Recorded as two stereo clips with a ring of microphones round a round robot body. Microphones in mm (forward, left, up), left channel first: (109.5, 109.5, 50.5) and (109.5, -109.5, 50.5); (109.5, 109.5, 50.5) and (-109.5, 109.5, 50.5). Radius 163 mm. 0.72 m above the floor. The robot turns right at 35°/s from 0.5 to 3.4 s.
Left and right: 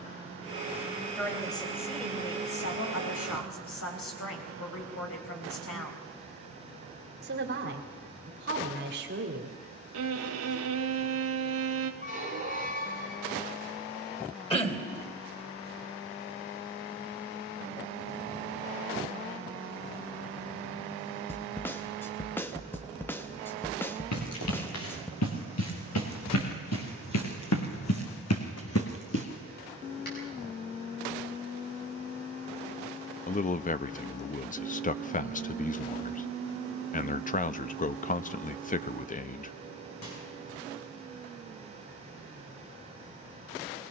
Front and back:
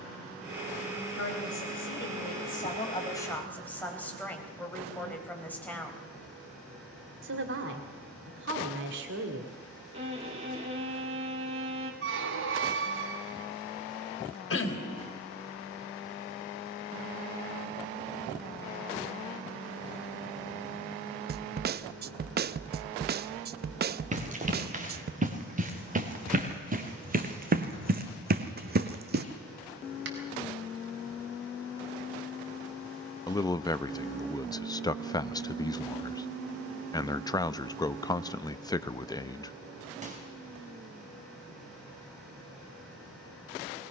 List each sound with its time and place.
1.1 s a woman speaking: 5° left, 4.5 m; by 6.0 s 85° left, 4.5 m
7.2 s a woman speaking: 140° right, 2 m
9.9 s a violin: 110° right, 0.9 m
12.0 s a squeak: 155° left, 1.8 m
14.5 s throat clearing: 25° left, 3 m
21.3 s a snare drum: 165° left, 0.5 m
24.1 s running footsteps: 125° left, 4 m; by 29.2 s 140° left, 1.6 m
30.1 s a finger snap: 150° left, 4.5 m
33.3 s a man speaking: 65° left, 0.7 m
40.0 s a microwave: 125° left, 5.5 m